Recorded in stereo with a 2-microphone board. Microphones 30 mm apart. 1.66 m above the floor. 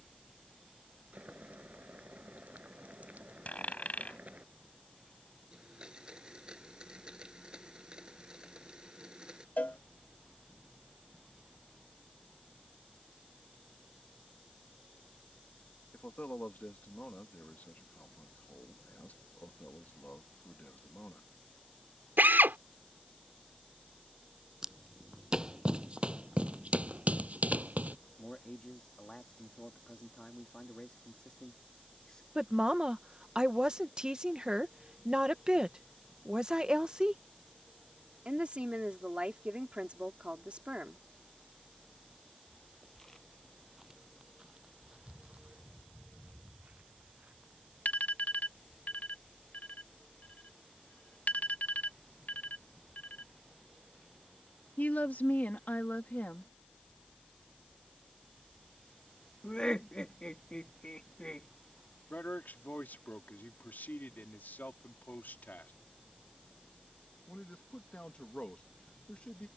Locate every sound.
1.1 s boiling: 55° right (ahead or behind)
3.5 s a dropped coin: 55° left (ahead or behind)
5.5 s a blender: 30° right (ahead or behind)
9.6 s a cowbell: 55° left (ahead or behind)
15.9 s a man speaking: 65° left (ahead or behind)
22.2 s a drill: 80° right
24.6 s footsteps: 20° right (ahead or behind); by 28.0 s 55° right (ahead or behind)
28.2 s a man speaking: 25° left (ahead or behind)
32.4 s a woman speaking: 30° right (ahead or behind)
38.2 s a woman speaking: 40° right (ahead or behind)
42.1 s footsteps: 40° left (ahead or behind); by 47.8 s 50° right (ahead or behind)
47.9 s an alarm: 55° left (ahead or behind)
54.8 s a woman speaking: 60° left (ahead or behind)
59.4 s laughter: 35° left (ahead or behind)
62.1 s a man speaking: 70° left (ahead or behind)
67.3 s a man speaking: 45° left (ahead or behind)